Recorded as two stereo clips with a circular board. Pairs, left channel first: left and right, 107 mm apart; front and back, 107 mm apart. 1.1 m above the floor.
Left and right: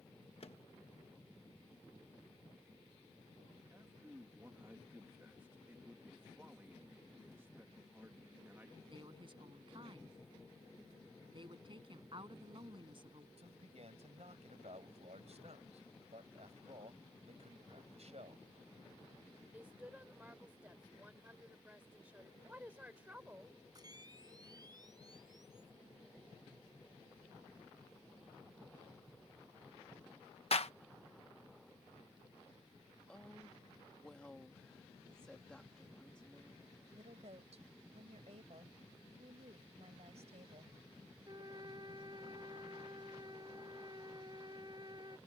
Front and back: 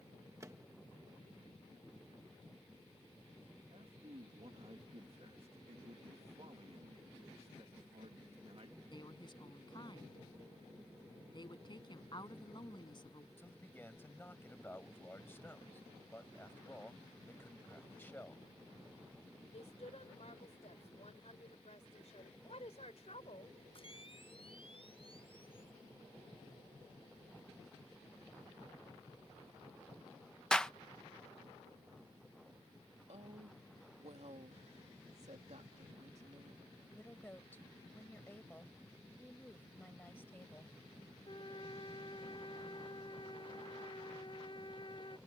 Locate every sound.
0.4 s a microwave: 115° left
3.7 s a man speaking: 160° right
8.9 s a woman speaking: 50° right
13.4 s a man speaking: 70° right
19.5 s a woman speaking: 15° right
23.8 s a camera shutter: 35° right
30.5 s a clap: 80° left
33.1 s a woman speaking: 170° left
36.9 s a woman speaking: 75° right
41.3 s a trumpet: 40° right